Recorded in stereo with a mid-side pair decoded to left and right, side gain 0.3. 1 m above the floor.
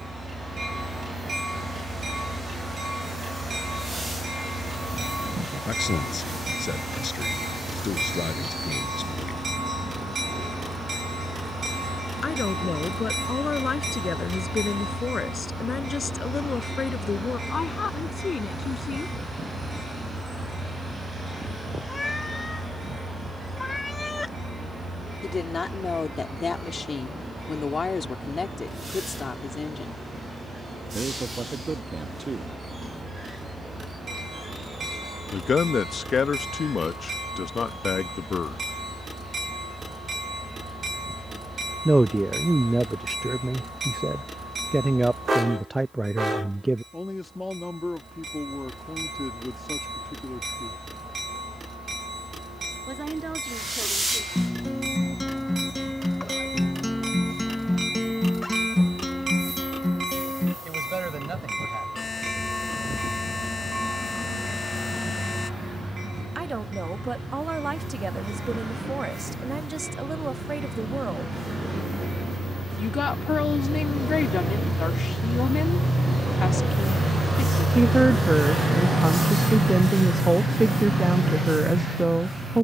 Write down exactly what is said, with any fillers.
Excellent, said Esther, still striving to gain his point. I don't know, but all our life together has been in the forest, and I'm just a little afraid of the world. I haven't seen it, you see? He did not know that that machine, when the wires were connected, could stop his engine. It looked like a good camp, too. The gun that scatters too much does not bag the bird. No, dear, you never disturb me, he said, getting up from the typewriter and giving. Only a small number of people were acquainted with such particular truth. Was I indulging children too? It was better than nothing, perhaps. I don't know, but all our life together has been in the forest, and I'm just a little afraid of the world. You got Pearl's name engraved on it, are she on him? Asked He heard her, unconsciously bending his whole figure down to her as though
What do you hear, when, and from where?
5.7 s a man speaking: 65° left
12.2 s a woman speaking: 60° left
17.5 s a woman speaking: 60° left
21.9 s a cat meowing: 35° left
25.2 s a woman speaking: 55° left
30.9 s a man speaking: 40° right
35.3 s a man speaking: 65° left
41.9 s a man speaking: 10° right
46.9 s a man speaking: 30° left
52.9 s a woman speaking: 30° right
54.4 s a guitar: 20° left
60.6 s a man speaking: 45° right
62.0 s a buzzer: 55° left
66.3 s a woman speaking: 30° right
72.8 s a woman speaking: 70° left
77.8 s a woman speaking: 15° right